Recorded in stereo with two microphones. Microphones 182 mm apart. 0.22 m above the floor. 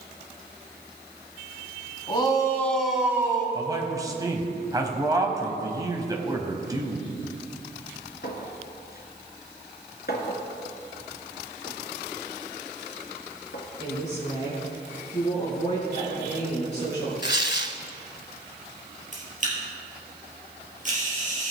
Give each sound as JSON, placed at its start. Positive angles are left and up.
{"t": 2.1, "sound": "a shout", "side_deg": 30, "distance_m": 2.0}
{"t": 3.5, "sound": "a man speaking", "side_deg": -20, "distance_m": 1.3}
{"t": 8.2, "sound": "a clink", "side_deg": 60, "distance_m": 1.7}
{"t": 13.8, "sound": "a woman speaking", "side_deg": 40, "distance_m": 4.0}
{"t": 17.2, "sound": "tearing paper", "side_deg": 70, "distance_m": 0.8}
{"t": 19.1, "sound": "a camera shutter", "side_deg": -45, "distance_m": 3.5}